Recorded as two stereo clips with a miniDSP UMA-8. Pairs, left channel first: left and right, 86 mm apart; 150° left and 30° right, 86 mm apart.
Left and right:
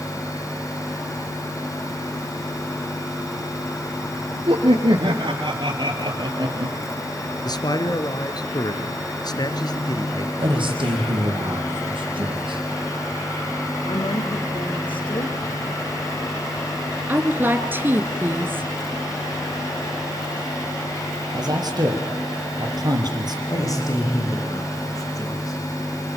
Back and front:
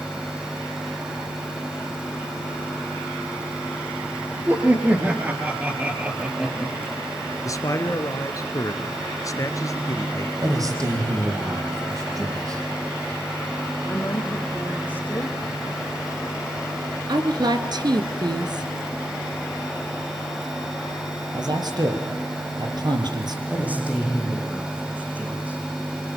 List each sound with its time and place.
4.5 s laughter: 95° right, 3.5 m; by 6.8 s 110° right, 2 m
7.5 s a man speaking: 110° left, 1.8 m
10.4 s a man speaking: 75° right, 6.5 m
13.9 s a woman speaking: 80° left, 6 m
17.1 s a woman speaking: 30° right, 2 m
21.3 s a man speaking: 60° right, 3.5 m
23.5 s a man speaking: 40° left, 7.5 m